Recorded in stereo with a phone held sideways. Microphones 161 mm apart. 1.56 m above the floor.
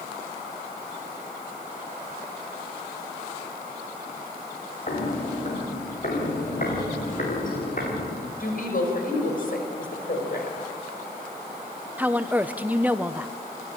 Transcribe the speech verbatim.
How on earth can you know all that?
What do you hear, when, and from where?
4.9 s footsteps: 45° left (ahead or behind), 4.5 m; by 8.3 s 60° left (ahead or behind), 6.5 m
8.4 s a woman speaking: 60° left (ahead or behind), 6 m
12.0 s a woman speaking: 10° right (ahead or behind), 0.9 m